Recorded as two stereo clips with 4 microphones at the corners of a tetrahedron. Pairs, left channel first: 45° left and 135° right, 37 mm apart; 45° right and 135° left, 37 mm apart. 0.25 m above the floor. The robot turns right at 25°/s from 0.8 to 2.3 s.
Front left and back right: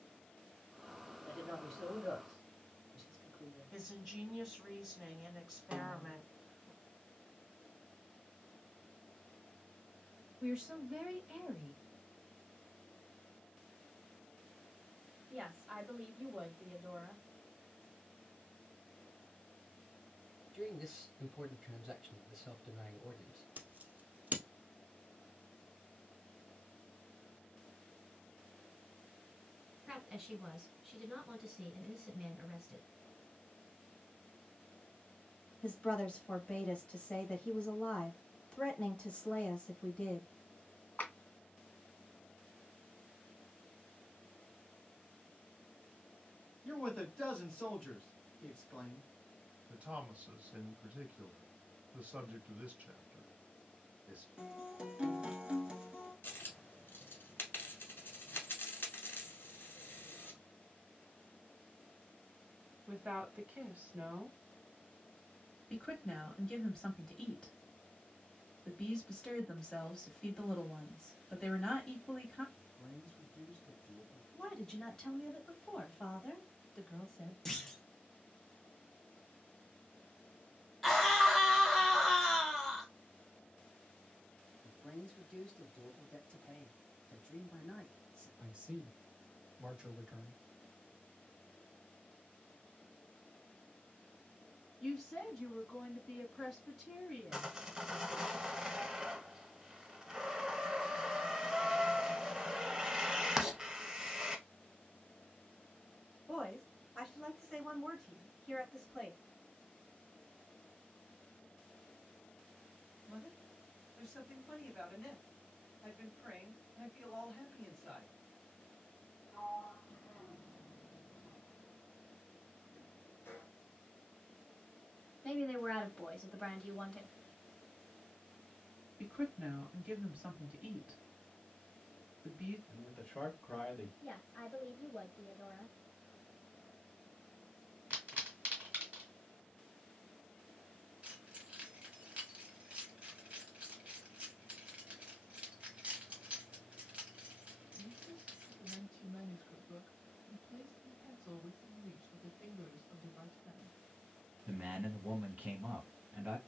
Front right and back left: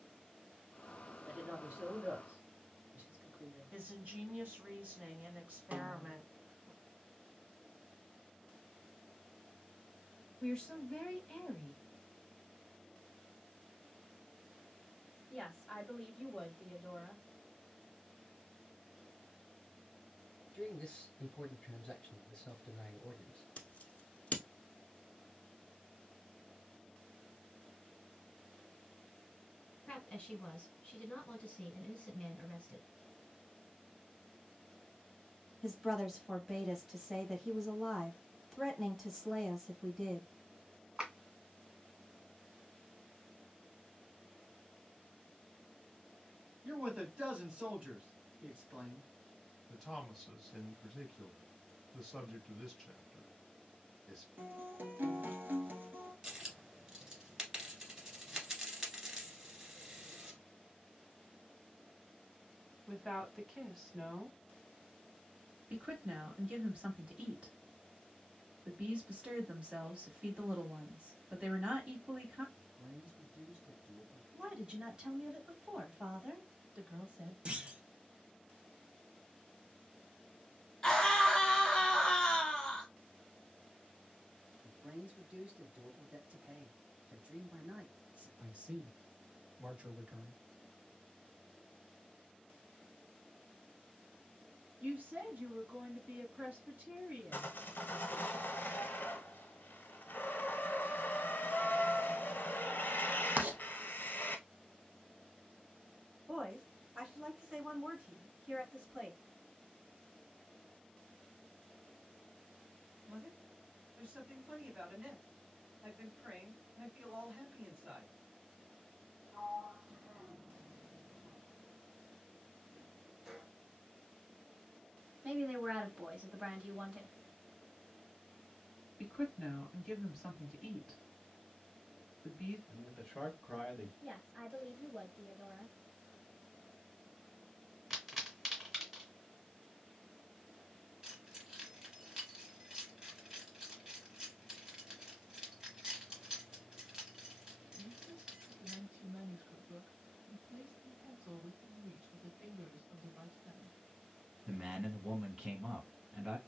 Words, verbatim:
I did not wish so it was. Which is concluded. His ingenious reasoning and experiment. We are so very airy. Yes, I believe you would, Theodora. During this important transaction of the self-denying organs, trapped as she was, she did not want to see an innocent man arrested. His brothers forbade us to say that he was alive, threatening to slay us if we did. You're with a dozen soldiers, he exclaimed. The Thomases, in particular, the subject of this chapter, is... Without the kiss, no? Be quick now and give them something to eat. The bees bestirred themselves to feed the little ones, but they were not equally con- Why did you not tell me of it before, Father? The girl said. Ah! The brain's reduced to durable debt to pay. A dream by night. I see, Marcher recurring. You said you were going to be a Presbyterian. Boys, I should like to say one word to you, here at this place. Mother, there's something funny about Annette. I've been praying, and I feel all happy inside. Maybe they were out of boys of the brand you wanted. Be quick now and give them something to eat. The bees... And with a sharp cry, they... Yes, I believe you would, Theodora. The nineteen manuscript book and placed the pencil within reach of the fingers of the bartender. The man and the woman came up, and I...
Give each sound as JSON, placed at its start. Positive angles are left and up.
{"t": 1.2, "sound": "a woman speaking", "azimuth_deg": 95, "distance_m": 1.7}
{"t": 3.7, "sound": "a woman speaking", "azimuth_deg": 140, "distance_m": 1.8}
{"t": 5.7, "sound": "a snare drum", "azimuth_deg": 170, "distance_m": 0.6}
{"t": 10.4, "sound": "a woman speaking", "azimuth_deg": -90, "distance_m": 1.2}
{"t": 15.3, "sound": "a woman speaking", "azimuth_deg": -120, "distance_m": 1.0}
{"t": 20.5, "sound": "a man speaking", "azimuth_deg": -65, "distance_m": 1.3}
{"t": 23.6, "sound": "scissors", "azimuth_deg": -95, "distance_m": 0.6}
{"t": 29.9, "sound": "a woman speaking", "azimuth_deg": -65, "distance_m": 1.7}
{"t": 35.6, "sound": "a woman speaking", "azimuth_deg": 50, "distance_m": 1.1}
{"t": 41.0, "sound": "a clap", "azimuth_deg": 70, "distance_m": 1.7}
{"t": 46.6, "sound": "a man speaking", "azimuth_deg": 95, "distance_m": 1.6}
{"t": 49.7, "sound": "a man speaking", "azimuth_deg": -125, "distance_m": 1.2}
{"t": 54.4, "sound": "a guitar", "azimuth_deg": 155, "distance_m": 0.8}
{"t": 56.2, "sound": "a dropped coin", "azimuth_deg": 65, "distance_m": 1.2}
{"t": 62.9, "sound": "a woman speaking", "azimuth_deg": -135, "distance_m": 1.1}
{"t": 65.7, "sound": "a woman speaking", "azimuth_deg": 110, "distance_m": 1.4}
{"t": 72.5, "sound": "a man speaking", "azimuth_deg": 90, "distance_m": 1.9}
{"t": 74.3, "sound": "a woman speaking", "azimuth_deg": 105, "distance_m": 1.2}
{"t": 77.5, "sound": "a clunk", "azimuth_deg": 115, "distance_m": 0.6}
{"t": 80.8, "sound": "a scream", "azimuth_deg": -45, "distance_m": 0.9}
{"t": 84.6, "sound": "a man speaking", "azimuth_deg": 100, "distance_m": 1.4}
{"t": 88.4, "sound": "a man speaking", "azimuth_deg": 170, "distance_m": 1.2}
{"t": 94.8, "sound": "a woman speaking", "azimuth_deg": 115, "distance_m": 1.8}
{"t": 97.3, "sound": "sawing", "azimuth_deg": -65, "distance_m": 0.9}
{"t": 103.4, "sound": "writing", "azimuth_deg": 150, "distance_m": 0.6}
{"t": 106.3, "sound": "a woman speaking", "azimuth_deg": 120, "distance_m": 1.5}
{"t": 113.1, "sound": "a man speaking", "azimuth_deg": 125, "distance_m": 1.8}
{"t": 119.3, "sound": "a sliding door", "azimuth_deg": 55, "distance_m": 1.0}
{"t": 125.2, "sound": "a woman speaking", "azimuth_deg": 100, "distance_m": 1.4}
{"t": 129.0, "sound": "a woman speaking", "azimuth_deg": -140, "distance_m": 1.7}
{"t": 132.7, "sound": "a man speaking", "azimuth_deg": 20, "distance_m": 0.9}
{"t": 134.0, "sound": "a woman speaking", "azimuth_deg": 50, "distance_m": 1.0}
{"t": 137.9, "sound": "a pop", "azimuth_deg": -140, "distance_m": 1.6}
{"t": 141.0, "sound": "keys jangling", "azimuth_deg": -165, "distance_m": 1.0}
{"t": 147.8, "sound": "a woman speaking", "azimuth_deg": 125, "distance_m": 1.0}
{"t": 154.5, "sound": "a man speaking", "azimuth_deg": -155, "distance_m": 1.6}